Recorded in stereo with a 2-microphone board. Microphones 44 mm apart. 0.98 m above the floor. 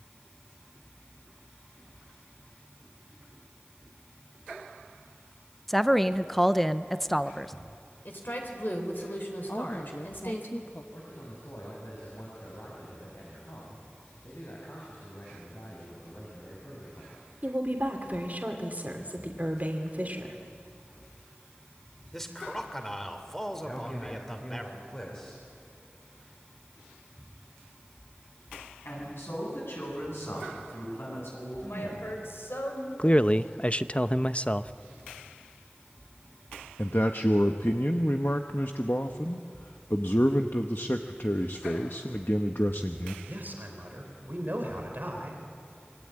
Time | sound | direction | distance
5.7 | a woman speaking | 5° left (ahead or behind) | 0.7 m
8.1 | a woman speaking | 50° left (ahead or behind) | 3.5 m
9.5 | a woman speaking | 60° left (ahead or behind) | 1.1 m
10.9 | a man speaking | 80° left | 6 m
17.4 | a woman speaking | 40° right (ahead or behind) | 2.5 m
22.1 | a man speaking | 10° left (ahead or behind) | 2.5 m
23.6 | a man speaking | 30° left (ahead or behind) | 4.5 m
28.9 | a man speaking | 65° left (ahead or behind) | 9.5 m
31.6 | a woman speaking | 70° left (ahead or behind) | 4 m
33.0 | a man speaking | 30° left (ahead or behind) | 0.6 m
36.8 | a man speaking | 60° left (ahead or behind) | 1.0 m
43.2 | a man speaking | 50° right (ahead or behind) | 4 m